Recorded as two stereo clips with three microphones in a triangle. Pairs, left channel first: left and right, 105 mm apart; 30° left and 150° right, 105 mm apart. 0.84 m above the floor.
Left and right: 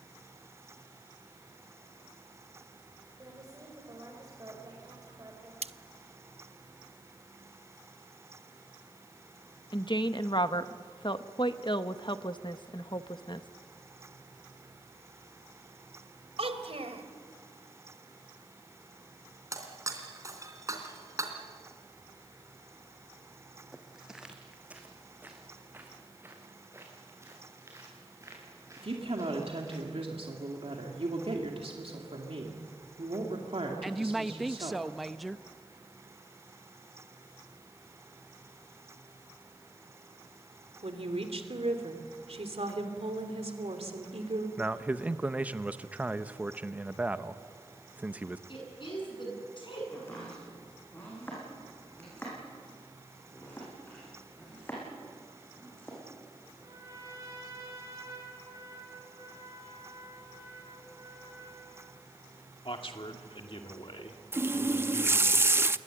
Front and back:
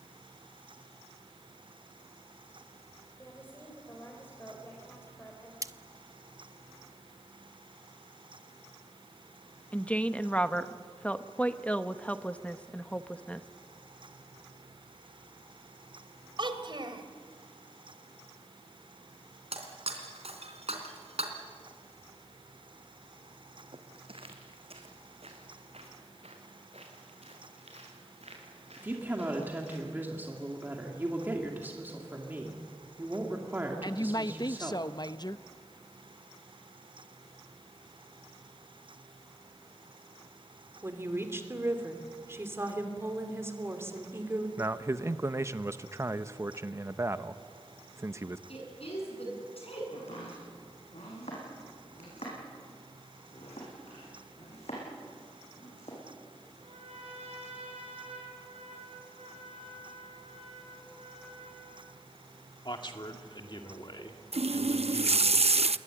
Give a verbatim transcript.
And Jane and Robert felt quite ill with helplessness and hopelessness. Enter. If you cannot attend to your business a little better, you will get your dismissal from me. You won't require to And you may think yourself. so, Major. When he reached the river, she saw him pulling his horse and eagerly... Now, his inclination was to try his fortune in a battle, since he was... It is the table. Oxford had given way.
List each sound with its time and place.
3.2 s a woman speaking: 35° right, 3.5 m
5.6 s cutlery clinking: 90° right, 0.7 m
9.7 s a woman speaking: 105° left, 0.9 m
16.4 s a child speaking: 110° right, 2.5 m
19.5 s breaking glass: 150° right, 3 m
23.7 s footsteps: straight behind, 2 m; by 29.8 s 150° right, 7.5 m
28.8 s a woman speaking: 80° right, 2.5 m
33.8 s a woman speaking: straight ahead, 0.6 m
40.8 s a woman speaking: 85° right, 3 m
44.6 s a man speaking: 150° right, 0.8 m
48.5 s a woman speaking: 50° left, 9 m
49.9 s chopping: 20° left, 10 m
56.6 s a trumpet: 145° right, 6 m
62.6 s a man speaking: 65° left, 2.5 m
64.3 s a running tap: 160° right, 0.6 m